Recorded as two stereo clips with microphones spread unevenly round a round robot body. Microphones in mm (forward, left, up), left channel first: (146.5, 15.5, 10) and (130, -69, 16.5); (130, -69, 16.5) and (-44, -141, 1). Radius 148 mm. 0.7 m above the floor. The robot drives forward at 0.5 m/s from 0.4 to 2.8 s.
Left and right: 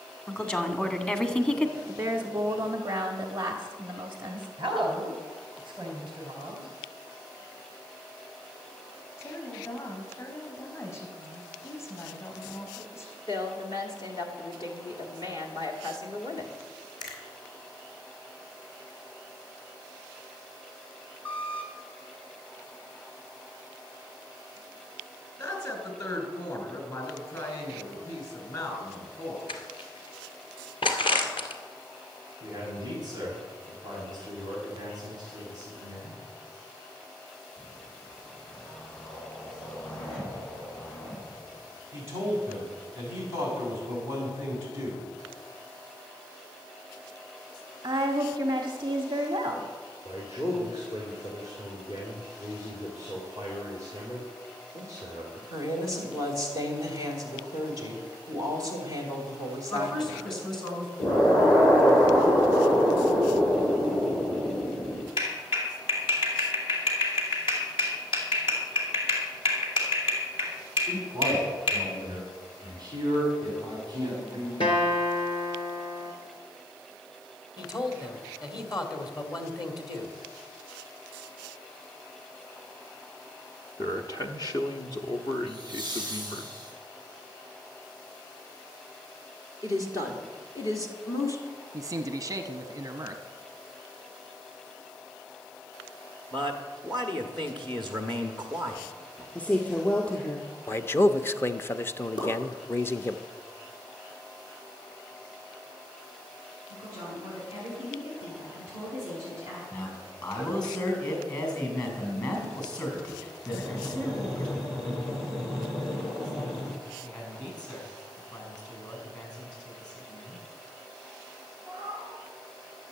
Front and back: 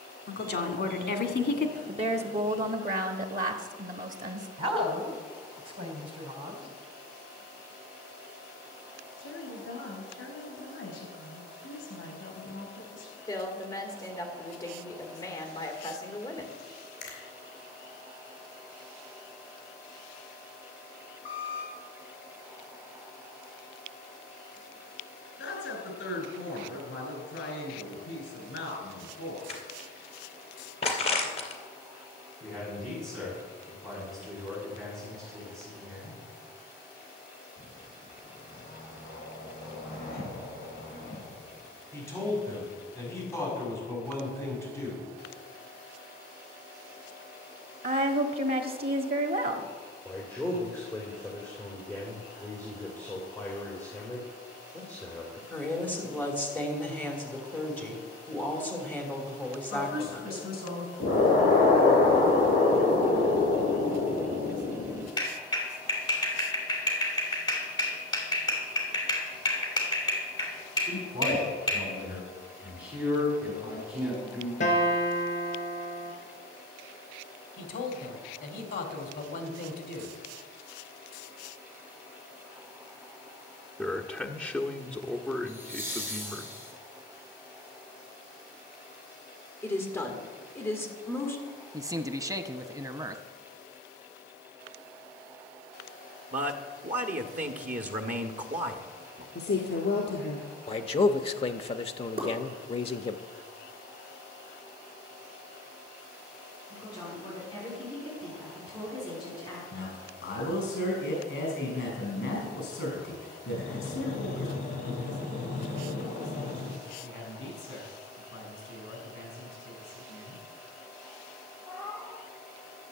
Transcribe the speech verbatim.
Uncle John ordered everything he could. There is gold on the ground at last in the most uns- Hello, exclaimed Mister Hobbs. Turn the dawn, turn the dawn, she cried. These might help me also. Still, the men stand up for the dignity of man by oppressing the women. That's at the third corner of my little triangular piece of mountain on the floor. We have indeed, sir, replied Mister York, advancing to the seat man. He told them that he thought there was but one thing to do. I hope your majesty is very well. By Jove, exclaimed Featherstone again, raising it so fiery as Henry. What's that? Her innocent blood stained the hands of the clergy, who also handled the holy sacrament. First Christmas on the floor. Keep quiet, Governor, and hear if I can't do. He told them that he thought there was but one thing to do. There are ten shillings over in case of emergency. It is done. It is most... He seemed to be shaking with inner mirth. But why do you think he has remained quiet? He said farewell to her. By Jove, exclaimed Featherstone again, raising him. Uncle John ordered everything he could think of and told his agent to act. Now, I will assert it as a mathematical certainty that a considerable person. You have indeed, sir, replied Mister York, advancing to take a seat.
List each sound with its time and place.
0.3 s a woman speaking: 5° left, 2.5 m; by 1.8 s 10° left, 1.8 m
1.9 s a woman speaking: 165° right, 0.9 m; by 4.5 s 170° right, 1.3 m
4.6 s a woman speaking: 170° left, 3 m
9.2 s a woman speaking: 25° left, 5.5 m
13.3 s a woman speaking: 100° left, 2.0 m
17.0 s a finger snap: 55° left, 4 m
21.2 s a squeak: 80° left, 2.5 m
25.4 s a woman speaking: 35° left, 4.5 m
29.5 s crushing: 70° left, 2 m
32.4 s a man speaking: 125° left, 5.5 m
37.6 s a whoosh: 60° left, 7.5 m
41.9 s a man speaking: 105° left, 5.5 m
47.8 s a woman speaking: 160° right, 1.7 m
50.0 s a man speaking: 110° left, 2.5 m
55.5 s a woman speaking: 115° left, 2.5 m
59.7 s a woman speaking: 55° left, 6 m
61.0 s an explosion: 65° left, 5 m
65.2 s a clap: 95° left, 2.5 m
70.9 s a man speaking: 140° left, 5 m
74.6 s a guitar: 65° left, 2.5 m
77.6 s a man speaking: 50° left, 2 m
83.8 s a man speaking: 115° left, 0.8 m
85.5 s laughter: 140° left, 7 m
89.6 s a woman speaking: 105° left, 1.6 m
91.7 s a man speaking: 105° right, 0.7 m
96.3 s a man speaking: 160° left, 1.0 m
99.3 s a woman speaking: 15° left, 2.0 m
100.7 s a man speaking: 65° left, 0.5 m
102.2 s a pop: 140° left, 4 m
106.7 s a woman speaking: 100° left, 6 m
109.7 s a man speaking: 40° left, 4.5 m
113.5 s breathing: 55° left, 2.5 m
117.0 s a man speaking: 45° left, 6 m
121.7 s a cat meowing: 120° left, 3.5 m